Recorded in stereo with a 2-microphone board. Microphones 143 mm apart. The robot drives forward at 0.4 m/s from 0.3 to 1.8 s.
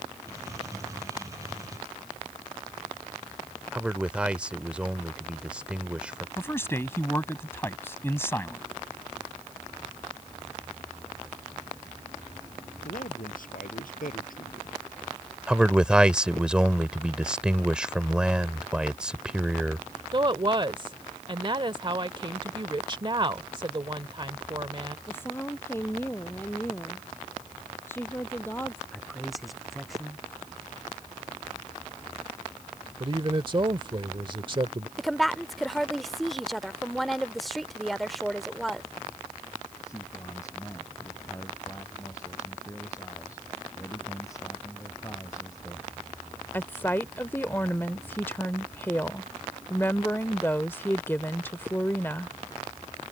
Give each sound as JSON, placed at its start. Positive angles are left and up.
{"t": 3.7, "sound": "a man speaking", "side_deg": -10}
{"t": 6.4, "sound": "a man speaking", "side_deg": 15}
{"t": 12.8, "sound": "a man speaking", "side_deg": 70}
{"t": 15.5, "sound": "a man speaking", "side_deg": -5}
{"t": 20.1, "sound": "a woman speaking", "side_deg": -35}
{"t": 25.1, "sound": "a woman speaking", "side_deg": 15}
{"t": 28.9, "sound": "a man speaking", "side_deg": 0}
{"t": 33.0, "sound": "a man speaking", "side_deg": -35}
{"t": 35.0, "sound": "a woman speaking", "side_deg": 0}
{"t": 39.8, "sound": "a man speaking", "side_deg": 20}
{"t": 46.5, "sound": "a woman speaking", "side_deg": 15}